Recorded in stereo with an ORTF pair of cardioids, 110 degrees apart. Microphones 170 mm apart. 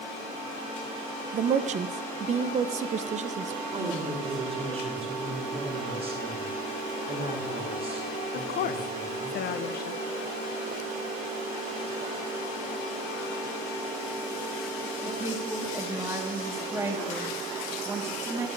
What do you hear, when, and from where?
1.3 s a woman speaking: 45° right, 1.0 m
3.7 s a woman speaking: 35° right, 5.5 m
8.3 s a woman speaking: 65° left, 1.1 m
15.0 s a woman speaking: 15° right, 2.5 m